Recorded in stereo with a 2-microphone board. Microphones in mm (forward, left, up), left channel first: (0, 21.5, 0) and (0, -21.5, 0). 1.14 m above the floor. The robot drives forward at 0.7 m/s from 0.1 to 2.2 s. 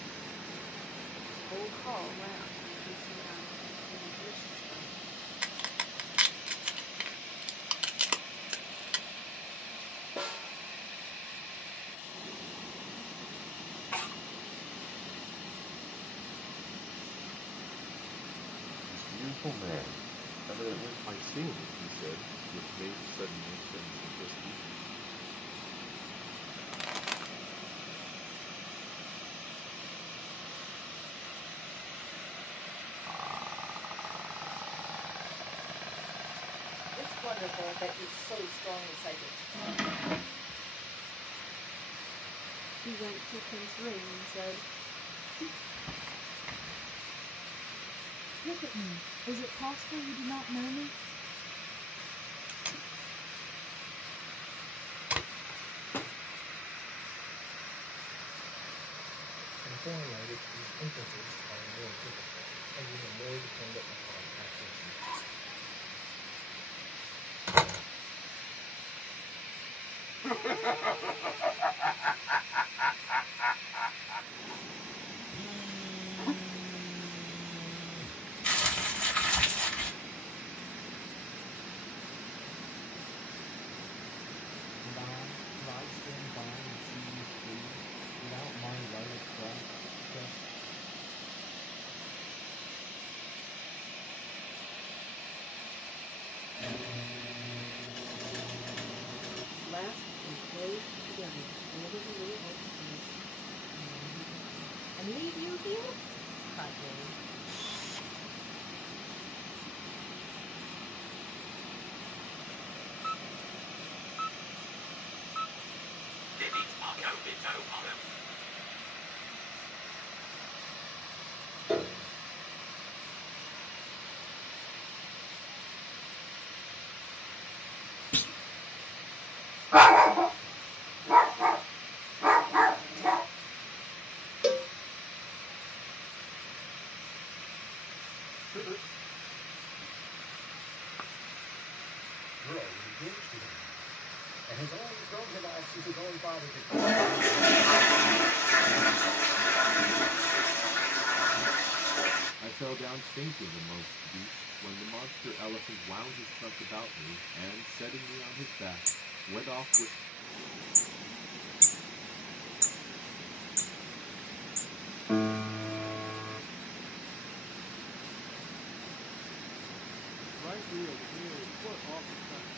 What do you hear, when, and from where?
1.5 s a woman speaking: 45° left (ahead or behind), 2.0 m; by 5.2 s 35° left (ahead or behind), 2.5 m
5.4 s a crack: 30° right (ahead or behind), 0.7 m
10.2 s a snare drum: 20° right (ahead or behind), 1.3 m
13.9 s tearing paper: 40° left (ahead or behind), 2.5 m
18.9 s a man speaking: 60° right (ahead or behind), 0.7 m
21.1 s a man speaking: 35° right (ahead or behind), 0.5 m
26.7 s a pop: 5° right (ahead or behind), 0.7 m
33.1 s a rattle: 75° right (ahead or behind), 0.9 m
37.0 s a woman speaking: 35° left (ahead or behind), 2.5 m
39.5 s a drawer: 15° right (ahead or behind), 0.6 m
42.9 s a woman speaking: 35° left (ahead or behind), 1.8 m
45.6 s crumpling: 30° right (ahead or behind), 0.5 m
48.4 s a woman speaking: 25° right (ahead or behind), 0.7 m
52.5 s tape being pulled: 30° right (ahead or behind), 0.9 m
55.5 s a microwave: 55° left (ahead or behind), 0.7 m
59.6 s a man speaking: 70° right (ahead or behind), 0.9 m
65.0 s a squeak: 30° left (ahead or behind), 2 m
67.5 s a door slam: 70° right (ahead or behind), 0.9 m
70.2 s laughter: 40° left (ahead or behind), 1.0 m
75.3 s a phone buzzing: 20° right (ahead or behind), 2 m
78.4 s crumpling: 25° left (ahead or behind), 2.5 m
84.8 s a man speaking: 80° left, 1.6 m
96.6 s a squeak: 15° left (ahead or behind), 1.9 m
99.5 s a woman speaking: 25° left (ahead or behind), 1.3 m
105.0 s a woman speaking: 75° left (ahead or behind), 0.7 m
107.5 s a camera shutter: centre (ahead or behind), 0.8 m
113.0 s a camera shutter: centre (ahead or behind), 0.9 m
116.4 s whispering: 45° right (ahead or behind), 1.0 m
121.7 s a piano: 10° right (ahead or behind), 1.4 m
128.1 s a clunk: 45° left (ahead or behind), 0.6 m
129.7 s a dog barking: 35° right (ahead or behind), 1.7 m
134.4 s a cowbell: 20° right (ahead or behind), 0.9 m
138.5 s laughter: 30° left (ahead or behind), 2.5 m
141.0 s a chime: 30° left (ahead or behind), 0.7 m
142.4 s a man speaking: 35° left (ahead or behind), 2.5 m
146.7 s a toilet flushing: 75° left (ahead or behind), 1.5 m
152.4 s a man speaking: 65° right (ahead or behind), 0.7 m
158.9 s hammering: 80° right, 0.7 m
165.1 s a piano: 10° left (ahead or behind), 1.5 m
170.3 s a man speaking: 10° right (ahead or behind), 0.6 m